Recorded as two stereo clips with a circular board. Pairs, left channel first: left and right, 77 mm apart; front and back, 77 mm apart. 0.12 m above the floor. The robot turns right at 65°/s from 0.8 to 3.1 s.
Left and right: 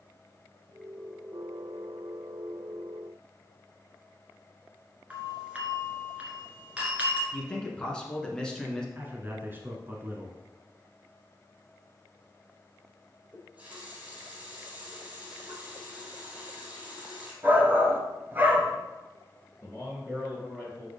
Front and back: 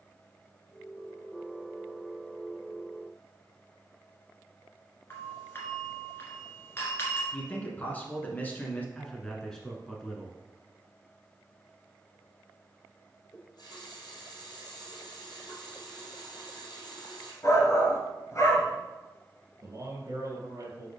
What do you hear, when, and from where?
5.1 s a doorbell: 30° right, 2 m
7.3 s a man speaking: 25° left, 1.3 m
8.9 s a man speaking: 75° right, 1.3 m
13.3 s a running tap: 20° right, 2.5 m
17.4 s a shout: 35° right, 1.6 m
19.6 s a man speaking: 160° right, 2.5 m